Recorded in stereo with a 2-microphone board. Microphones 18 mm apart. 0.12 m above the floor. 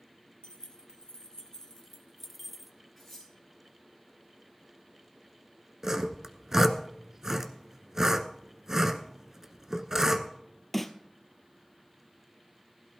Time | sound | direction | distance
0.4 | keys jangling | 55° left (ahead or behind) | 2 m
3.0 | cutlery clinking | 15° left (ahead or behind) | 9.5 m
5.8 | sawing | 30° right (ahead or behind) | 0.9 m
10.7 | a snare drum | 10° left (ahead or behind) | 0.8 m